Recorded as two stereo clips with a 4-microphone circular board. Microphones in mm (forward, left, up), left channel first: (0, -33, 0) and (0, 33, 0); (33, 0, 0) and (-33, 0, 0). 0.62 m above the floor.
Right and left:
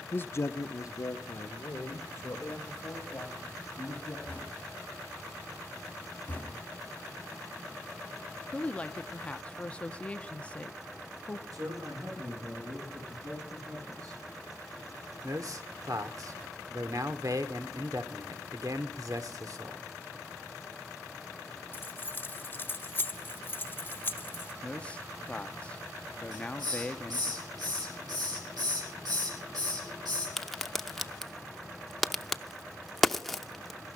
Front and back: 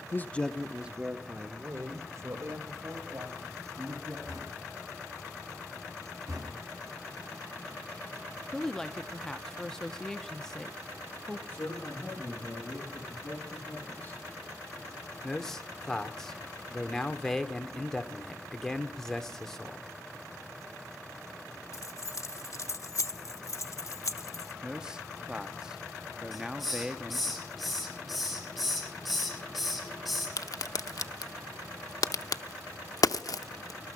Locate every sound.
0.1 s a man speaking: 40° right, 0.8 m; by 4.2 s 150° right, 4 m
4.3 s knocking: 150° right, 3.5 m
8.5 s a woman speaking: 70° right, 0.6 m
11.5 s a man speaking: 60° left, 7.5 m
15.2 s a man speaking: 85° left, 1.5 m
21.7 s keys jangling: 35° right, 0.8 m
24.6 s a man speaking: 125° right, 0.6 m
26.3 s a hiss: 95° left, 8 m
30.4 s a crack: 5° right, 0.7 m